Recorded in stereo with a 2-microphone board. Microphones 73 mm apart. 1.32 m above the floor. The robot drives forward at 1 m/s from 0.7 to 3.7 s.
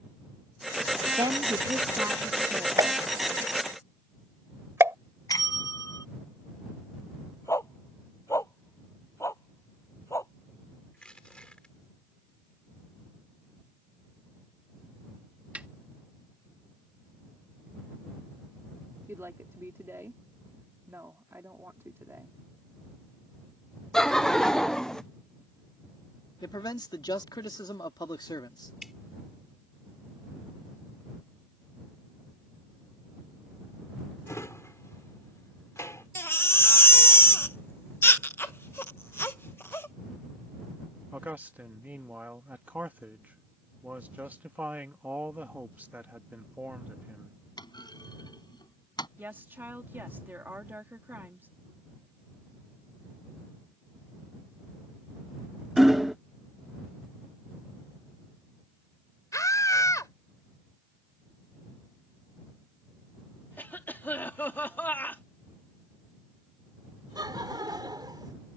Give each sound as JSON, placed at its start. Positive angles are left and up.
{"t": 1.2, "sound": "a woman speaking", "side_deg": -75}
{"t": 2.8, "sound": "a pop", "side_deg": -55}
{"t": 5.3, "sound": "a bell", "side_deg": 55}
{"t": 7.5, "sound": "a dog barking", "side_deg": 40}
{"t": 10.9, "sound": "crushing", "side_deg": 15}
{"t": 15.6, "sound": "a snare drum", "side_deg": -20}
{"t": 19.1, "sound": "a woman speaking", "side_deg": -35}
{"t": 23.9, "sound": "laughter", "side_deg": 10}
{"t": 26.4, "sound": "a man speaking", "side_deg": 70}
{"t": 28.8, "sound": "dripping", "side_deg": -5}
{"t": 34.3, "sound": "a drawer", "side_deg": 40}
{"t": 36.1, "sound": "a baby crying", "side_deg": 35}
{"t": 41.1, "sound": "a man speaking", "side_deg": -25}
{"t": 47.6, "sound": "a clunk", "side_deg": 80}
{"t": 49.2, "sound": "a woman speaking", "side_deg": -30}
{"t": 55.8, "sound": "hammering", "side_deg": -5}
{"t": 59.3, "sound": "a scream", "side_deg": 45}
{"t": 63.6, "sound": "a cough", "side_deg": 25}
{"t": 67.2, "sound": "laughter", "side_deg": -70}